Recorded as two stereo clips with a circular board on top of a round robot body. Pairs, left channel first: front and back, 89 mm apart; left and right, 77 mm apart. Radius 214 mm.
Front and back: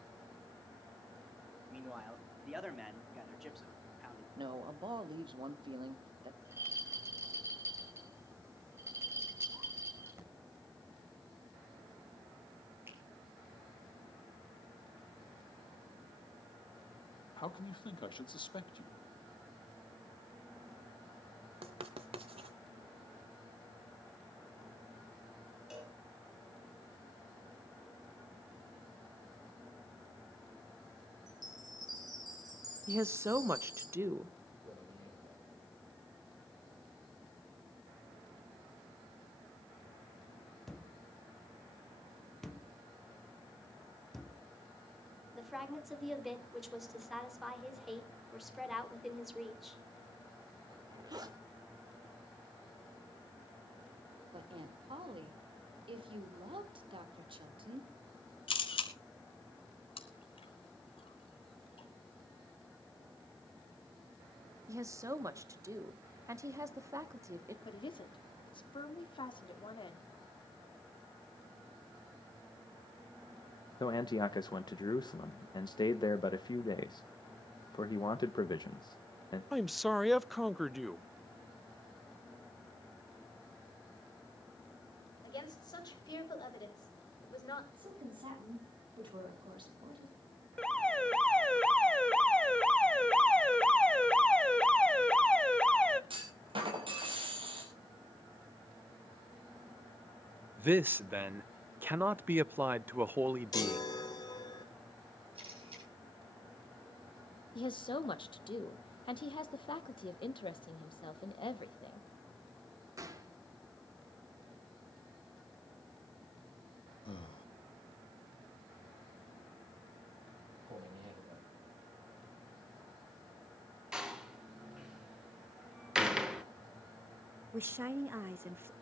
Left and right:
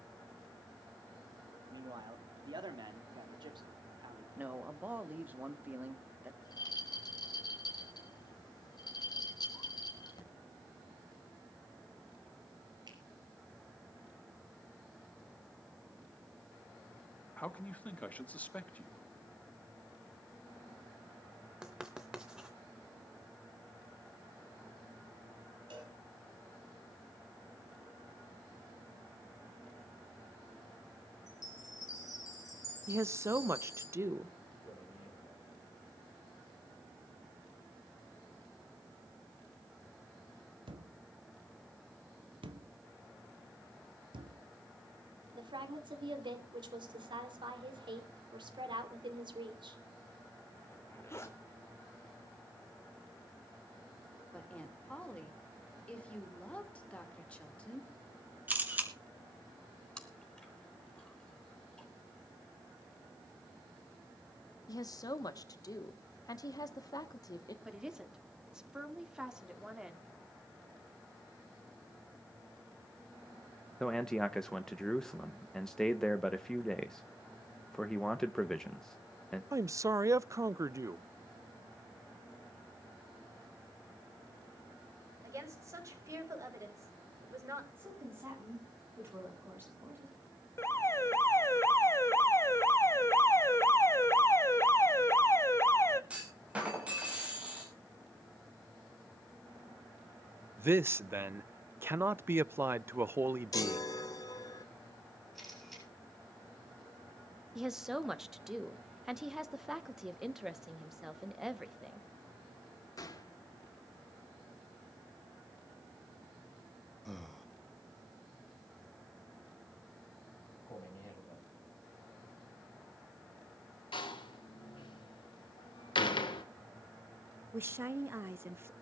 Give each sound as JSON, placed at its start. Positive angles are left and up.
{"t": 1.7, "sound": "a man speaking", "azimuth_deg": -105, "distance_m": 1.6}
{"t": 4.4, "sound": "a man speaking", "azimuth_deg": -155, "distance_m": 1.3}
{"t": 6.4, "sound": "a rattle", "azimuth_deg": 120, "distance_m": 6.5}
{"t": 12.9, "sound": "a finger snap", "azimuth_deg": -115, "distance_m": 4.5}
{"t": 17.4, "sound": "a man speaking", "azimuth_deg": 20, "distance_m": 1.4}
{"t": 21.6, "sound": "writing", "azimuth_deg": -170, "distance_m": 0.6}
{"t": 25.7, "sound": "a cowbell", "azimuth_deg": -95, "distance_m": 9.0}
{"t": 31.3, "sound": "a chime", "azimuth_deg": 135, "distance_m": 6.5}
{"t": 32.9, "sound": "a woman speaking", "azimuth_deg": -130, "distance_m": 0.8}
{"t": 34.6, "sound": "a man speaking", "azimuth_deg": -145, "distance_m": 8.0}
{"t": 40.7, "sound": "a thud", "azimuth_deg": -85, "distance_m": 1.1}
{"t": 45.3, "sound": "a woman speaking", "azimuth_deg": -90, "distance_m": 3.0}
{"t": 50.7, "sound": "a zipper", "azimuth_deg": 140, "distance_m": 2.5}
{"t": 54.3, "sound": "a woman speaking", "azimuth_deg": 165, "distance_m": 2.5}
{"t": 58.5, "sound": "a camera shutter", "azimuth_deg": -20, "distance_m": 1.6}
{"t": 60.0, "sound": "chewing", "azimuth_deg": 10, "distance_m": 3.5}
{"t": 64.7, "sound": "a woman speaking", "azimuth_deg": 125, "distance_m": 1.4}
{"t": 67.7, "sound": "a woman speaking", "azimuth_deg": -10, "distance_m": 2.0}
{"t": 73.8, "sound": "a man speaking", "azimuth_deg": 10, "distance_m": 1.0}
{"t": 79.5, "sound": "a man speaking", "azimuth_deg": -90, "distance_m": 0.6}
{"t": 85.2, "sound": "a woman speaking", "azimuth_deg": -40, "distance_m": 4.5}
{"t": 87.8, "sound": "a woman speaking", "azimuth_deg": -150, "distance_m": 8.5}
{"t": 90.6, "sound": "an alarm", "azimuth_deg": 70, "distance_m": 1.2}
{"t": 96.1, "sound": "a clunk", "azimuth_deg": -165, "distance_m": 5.5}
{"t": 100.6, "sound": "a man speaking", "azimuth_deg": -125, "distance_m": 0.5}
{"t": 103.5, "sound": "a chime", "azimuth_deg": 45, "distance_m": 0.7}
{"t": 105.3, "sound": "a camera shutter", "azimuth_deg": 180, "distance_m": 9.0}
{"t": 107.5, "sound": "a woman speaking", "azimuth_deg": -5, "distance_m": 1.1}
{"t": 113.0, "sound": "a gunshot", "azimuth_deg": 130, "distance_m": 1.8}
{"t": 117.0, "sound": "breathing", "azimuth_deg": 0, "distance_m": 1.1}
{"t": 120.7, "sound": "a man speaking", "azimuth_deg": 150, "distance_m": 6.0}
{"t": 123.9, "sound": "a door slam", "azimuth_deg": 100, "distance_m": 1.7}
{"t": 127.5, "sound": "a woman speaking", "azimuth_deg": -130, "distance_m": 0.8}